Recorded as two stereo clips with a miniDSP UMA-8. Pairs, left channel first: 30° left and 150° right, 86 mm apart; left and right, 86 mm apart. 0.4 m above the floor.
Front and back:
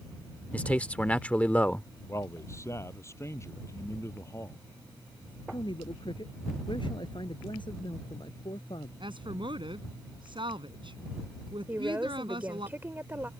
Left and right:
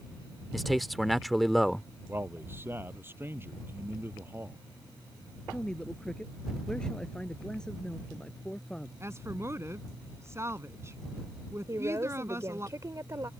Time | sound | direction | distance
0.5 | a man speaking | straight ahead | ?
2.1 | a man speaking | 25° right | ?
5.5 | a man speaking | 10° left | ?
9.0 | a woman speaking | 145° right | ?
11.7 | a woman speaking | 100° right | ?